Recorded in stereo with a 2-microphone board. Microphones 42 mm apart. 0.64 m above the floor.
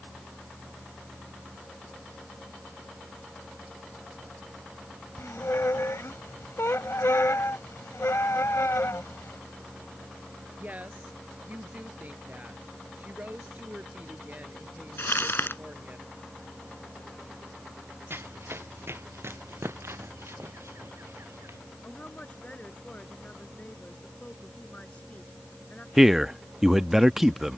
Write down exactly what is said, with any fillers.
Yes, you do think that. She rose to her feet again and came straight for him. Oh, how much better it were to have as neighbors the folk of whom I speak. And here, you had better keep them.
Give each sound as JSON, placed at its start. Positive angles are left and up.
{"t": 5.2, "sound": "a squeak", "side_deg": 85}
{"t": 10.6, "sound": "a woman speaking", "side_deg": -40}
{"t": 15.0, "sound": "crumpling", "side_deg": 55}
{"t": 18.1, "sound": "running footsteps", "side_deg": -65}
{"t": 21.8, "sound": "a woman speaking", "side_deg": 30}
{"t": 26.0, "sound": "a man speaking", "side_deg": -10}